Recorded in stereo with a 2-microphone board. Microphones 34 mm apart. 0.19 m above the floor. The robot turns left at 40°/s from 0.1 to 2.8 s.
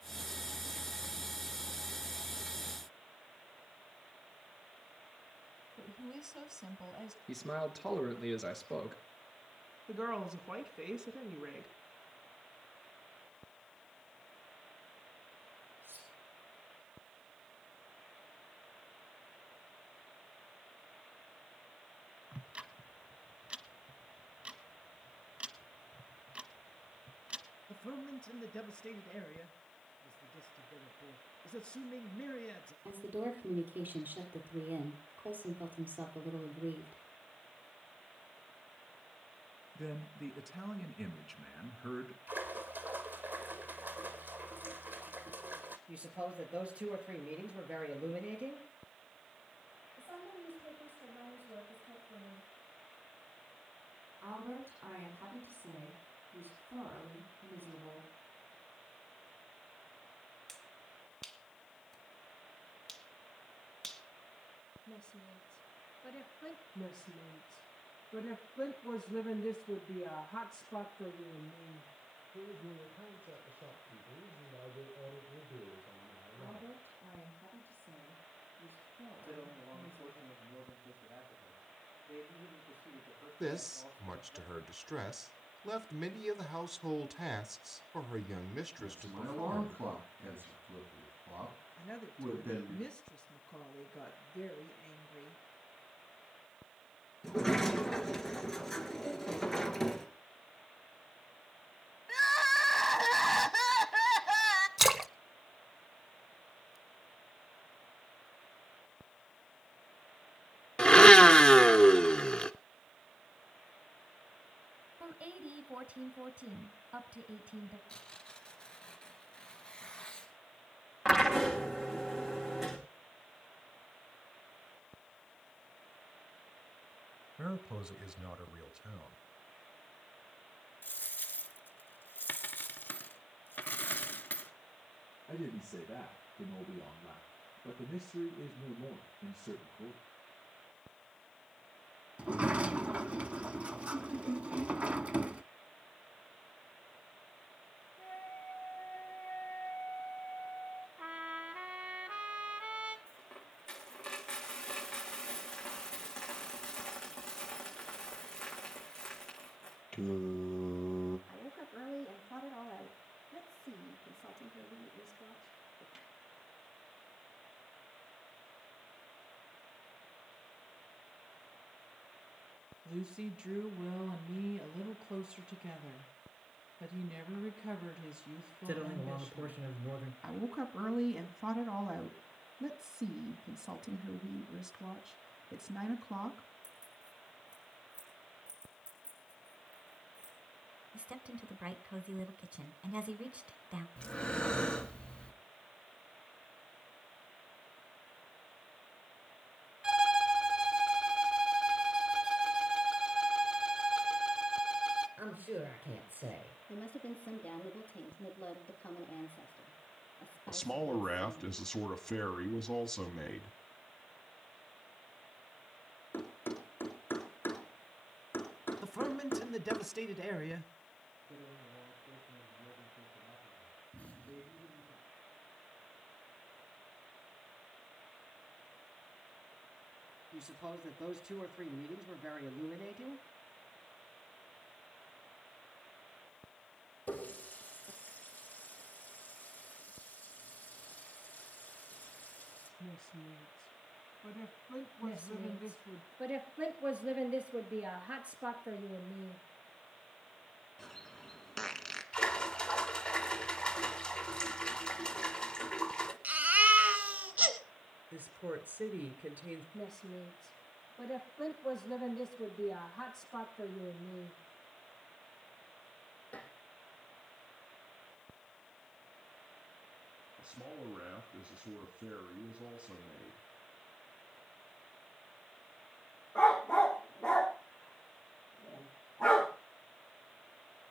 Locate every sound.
5.8 s a woman speaking: 15° right (ahead or behind), 1.4 m
7.3 s a man speaking: 5° left (ahead or behind), 2.5 m
9.9 s a woman speaking: 20° right (ahead or behind), 2.5 m
15.8 s cutlery clinking: 80° right, 5.5 m
22.3 s ticking: 35° right (ahead or behind), 1.1 m
27.7 s a man speaking: 30° left (ahead or behind), 2.5 m
32.9 s a woman speaking: 65° right (ahead or behind), 4 m
39.8 s a man speaking: centre (ahead or behind), 2 m
42.3 s a splash: 70° right (ahead or behind), 1.1 m
45.9 s a man speaking: 40° right (ahead or behind), 4 m
50.0 s a woman speaking: 75° right (ahead or behind), 7 m
54.2 s a woman speaking: 80° right, 9.5 m
60.5 s a finger snap: 10° left (ahead or behind), 1.9 m
64.9 s a woman speaking: 30° left (ahead or behind), 2.5 m
66.8 s a woman speaking: 10° left (ahead or behind), 6.5 m
72.3 s a man speaking: 60° right (ahead or behind), 3.5 m
76.4 s a woman speaking: 80° right, 8 m
79.2 s a man speaking: 60° right (ahead or behind), 7.5 m
83.4 s a man speaking: 10° right (ahead or behind), 1.0 m
88.8 s a man speaking: 80° right, 9 m
91.8 s a woman speaking: 25° left (ahead or behind), 3 m
97.2 s a sliding door: 10° left (ahead or behind), 2.5 m
102.1 s crying: 5° left (ahead or behind), 0.6 m
104.8 s a splash: 5° right (ahead or behind), 0.7 m
110.8 s a blender: 25° left (ahead or behind), 0.5 m
115.0 s a woman speaking: 40° right (ahead or behind), 1.4 m
117.9 s tearing paper: 25° left (ahead or behind), 2.5 m
121.0 s a drill: 5° right (ahead or behind), 8 m
127.4 s a man speaking: 20° right (ahead or behind), 1.1 m
130.8 s a dropped coin: 70° left (ahead or behind), 0.9 m
135.3 s a man speaking: 5° right (ahead or behind), 5.5 m
142.2 s a sliding door: 40° right (ahead or behind), 0.6 m
148.0 s a flute: 55° left (ahead or behind), 1.4 m
151.0 s a trumpet: 40° right (ahead or behind), 1.2 m
153.1 s a dropped coin: 20° left (ahead or behind), 5.5 m
159.9 s singing: 25° left (ahead or behind), 1.3 m
161.3 s a woman speaking: 10° left (ahead or behind), 7.5 m
165.9 s a snare drum: 15° right (ahead or behind), 5.5 m
172.8 s a woman speaking: 25° right (ahead or behind), 3 m
178.7 s a man speaking: 60° right (ahead or behind), 3 m
180.2 s a woman speaking: 15° right (ahead or behind), 1.7 m
186.6 s keys jangling: 30° right (ahead or behind), 4.5 m
190.9 s a woman speaking: 40° right (ahead or behind), 1.4 m
194.0 s breathing: 30° left (ahead or behind), 3 m
199.8 s a violin: 20° right (ahead or behind), 0.8 m
205.2 s a woman speaking: 70° right (ahead or behind), 3 m
206.7 s a woman speaking: 45° left (ahead or behind), 3.5 m
210.5 s a man speaking: 15° left (ahead or behind), 1.0 m
216.1 s a thud: 85° left, 3.5 m
218.8 s a man speaking: 5° right (ahead or behind), 1.0 m
221.3 s a man speaking: 85° right, 9.5 m
223.9 s an explosion: 45° left (ahead or behind), 2.5 m
230.3 s a man speaking: 20° right (ahead or behind), 1.4 m
237.1 s a running tap: 55° left (ahead or behind), 3 m
242.8 s a woman speaking: 20° left (ahead or behind), 1.4 m
245.0 s a woman speaking: 40° right (ahead or behind), 3 m
250.8 s a bird: 15° left (ahead or behind), 1.3 m
252.1 s a splash: 25° left (ahead or behind), 1.7 m
256.2 s a baby crying: 55° right (ahead or behind), 1.5 m
258.1 s a woman speaking: 60° right (ahead or behind), 2.0 m
259.7 s a woman speaking: 10° left (ahead or behind), 6 m
266.3 s dishes clattering: 45° left (ahead or behind), 4.5 m
270.4 s a man speaking: 35° right (ahead or behind), 2 m
276.4 s a dog barking: 25° left (ahead or behind), 5 m